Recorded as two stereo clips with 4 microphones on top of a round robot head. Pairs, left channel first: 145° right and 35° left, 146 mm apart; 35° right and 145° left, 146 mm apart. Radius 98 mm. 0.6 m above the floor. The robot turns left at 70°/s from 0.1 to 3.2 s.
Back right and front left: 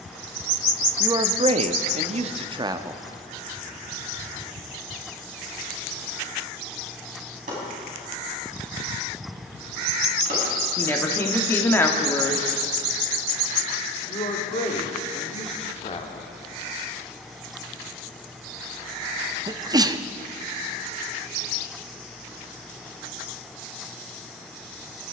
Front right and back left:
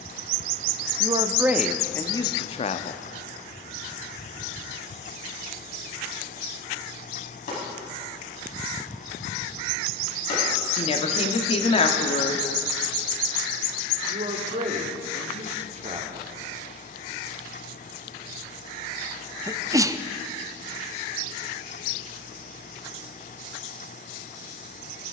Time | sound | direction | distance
1.0 | a man speaking | 100° left | 0.8 m
7.5 | chopping | straight ahead | 5.5 m
10.8 | a woman speaking | 70° right | 1.6 m
14.1 | a man speaking | 175° left | 2 m
19.5 | a sneeze | 85° left | 0.7 m